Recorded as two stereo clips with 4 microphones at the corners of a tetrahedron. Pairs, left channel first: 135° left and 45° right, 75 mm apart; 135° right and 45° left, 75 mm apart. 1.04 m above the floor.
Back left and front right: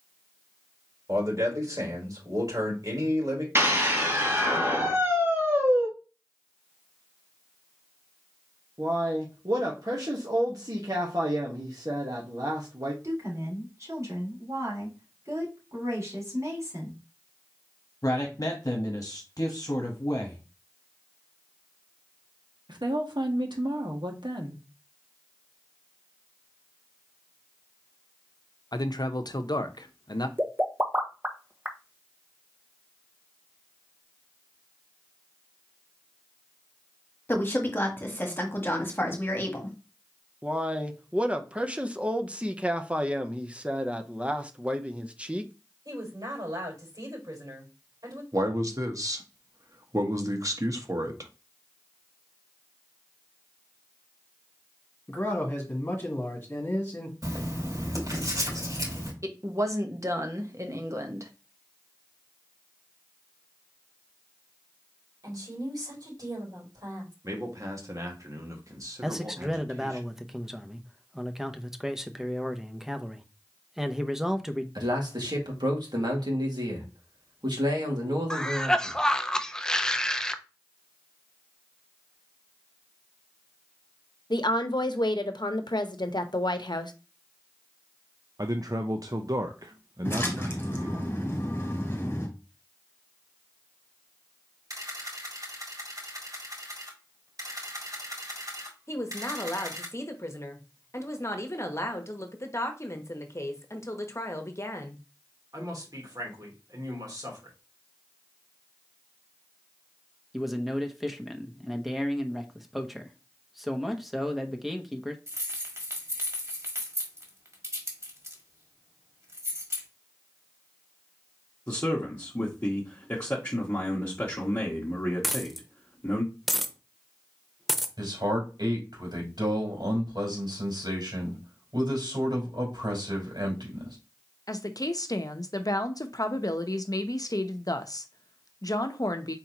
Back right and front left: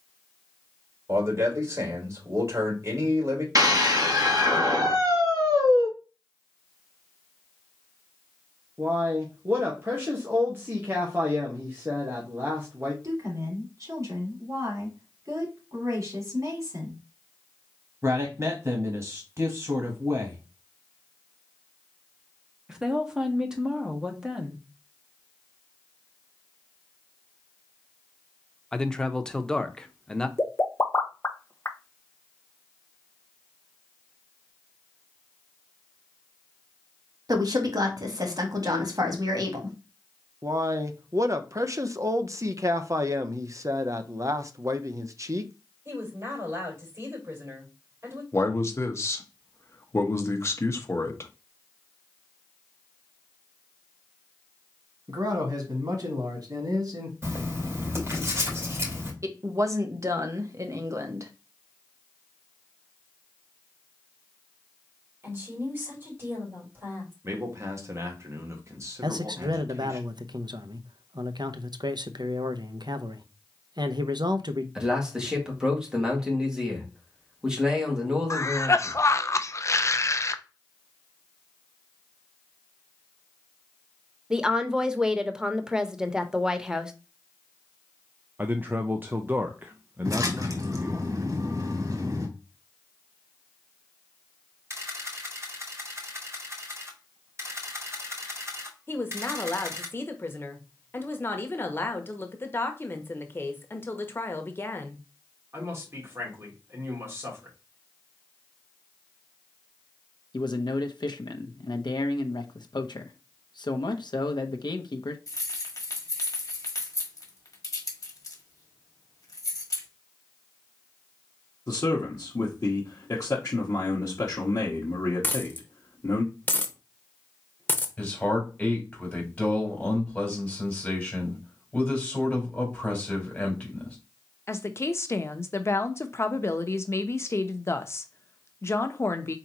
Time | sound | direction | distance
1.1 | a man speaking | 5° right | 3.5 m
3.5 | a scream | 10° left | 2.5 m
8.8 | a man speaking | 15° right | 1.2 m
13.0 | a woman speaking | straight ahead | 3.5 m
18.0 | a man speaking | 95° left | 1.1 m
22.7 | a woman speaking | 35° right | 1.5 m
28.7 | a man speaking | 145° left | 0.7 m
30.4 | a pop | 95° right | 0.8 m
37.3 | a woman speaking | 75° left | 1.6 m
40.4 | a man speaking | 20° left | 0.7 m
45.9 | a woman speaking | 10° right | 3.5 m
48.3 | a man speaking | 85° right | 1.1 m
55.1 | a man speaking | 75° left | 1.8 m
57.2 | writing | 10° right | 3.5 m
59.2 | a woman speaking | straight ahead | 1.1 m
65.2 | a woman speaking | 15° right | 3.5 m
67.2 | a man speaking | 5° right | 1.7 m
69.0 | a man speaking | 40° left | 0.7 m
74.8 | a man speaking | 35° right | 2 m
78.3 | a cough | 150° right | 0.6 m
84.3 | a woman speaking | 125° left | 0.8 m
88.4 | a man speaking | 20° right | 0.5 m
90.0 | a splash | 80° left | 1.6 m
94.7 | a camera shutter | 10° right | 4 m
98.9 | a woman speaking | 170° left | 1.0 m
105.5 | a man speaking | 10° right | 3 m
110.3 | a man speaking | 135° right | 0.7 m
115.3 | keys jangling | 95° right | 1.5 m
121.7 | a man speaking | 170° right | 1.0 m
125.2 | a dropped coin | 135° right | 0.7 m
128.0 | a man speaking | 60° right | 3 m
134.5 | a woman speaking | 170° left | 0.7 m